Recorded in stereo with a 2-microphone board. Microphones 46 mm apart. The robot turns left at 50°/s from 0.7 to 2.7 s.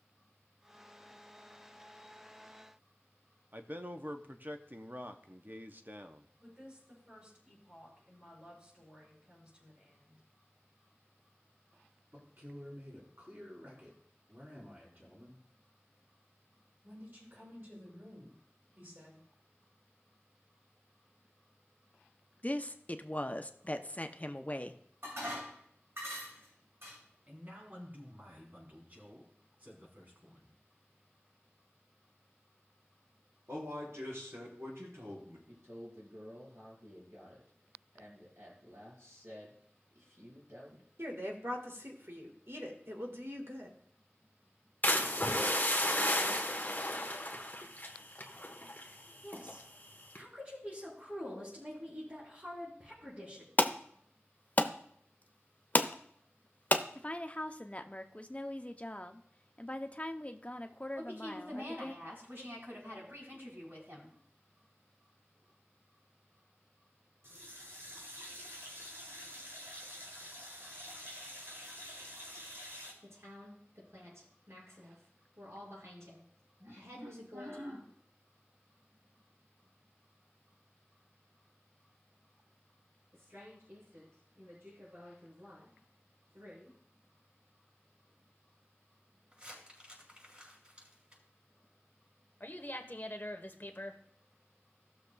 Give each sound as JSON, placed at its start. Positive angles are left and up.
{"t": 3.5, "sound": "a man speaking", "side_deg": -45, "distance_m": 0.7}
{"t": 6.4, "sound": "a woman speaking", "side_deg": -25, "distance_m": 5.0}
{"t": 12.1, "sound": "a man speaking", "side_deg": -50, "distance_m": 4.0}
{"t": 16.8, "sound": "a woman speaking", "side_deg": -50, "distance_m": 6.0}
{"t": 22.4, "sound": "a woman speaking", "side_deg": 35, "distance_m": 0.6}
{"t": 25.0, "sound": "dishes clattering", "side_deg": -65, "distance_m": 6.5}
{"t": 27.3, "sound": "a man speaking", "side_deg": -40, "distance_m": 4.0}
{"t": 33.5, "sound": "a man speaking", "side_deg": -90, "distance_m": 4.5}
{"t": 35.5, "sound": "a man speaking", "side_deg": -70, "distance_m": 4.5}
{"t": 41.0, "sound": "a woman speaking", "side_deg": -65, "distance_m": 1.7}
{"t": 44.8, "sound": "a splash", "side_deg": 40, "distance_m": 1.2}
{"t": 49.2, "sound": "a woman speaking", "side_deg": -30, "distance_m": 4.0}
{"t": 53.6, "sound": "an alarm", "side_deg": 40, "distance_m": 0.6}
{"t": 56.9, "sound": "a woman speaking", "side_deg": 30, "distance_m": 0.7}
{"t": 61.0, "sound": "a woman speaking", "side_deg": -55, "distance_m": 4.0}
{"t": 67.2, "sound": "a running tap", "side_deg": -65, "distance_m": 2.5}
{"t": 73.0, "sound": "a woman speaking", "side_deg": -90, "distance_m": 6.0}
{"t": 76.6, "sound": "laughter", "side_deg": -75, "distance_m": 3.0}
{"t": 83.1, "sound": "a woman speaking", "side_deg": -90, "distance_m": 5.5}
{"t": 89.3, "sound": "crumpling", "side_deg": -25, "distance_m": 5.0}
{"t": 92.4, "sound": "a woman speaking", "side_deg": 45, "distance_m": 1.3}